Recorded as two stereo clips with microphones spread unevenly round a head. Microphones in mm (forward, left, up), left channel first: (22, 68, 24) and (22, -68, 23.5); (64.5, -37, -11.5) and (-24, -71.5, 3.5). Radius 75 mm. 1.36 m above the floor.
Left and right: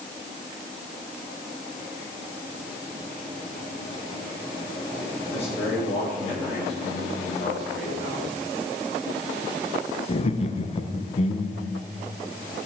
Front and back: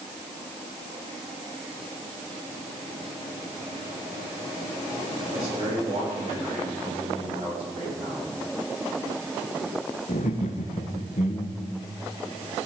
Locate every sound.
5.3 s a man speaking: 140° left, 6 m
10.1 s laughter: 45° left, 1.1 m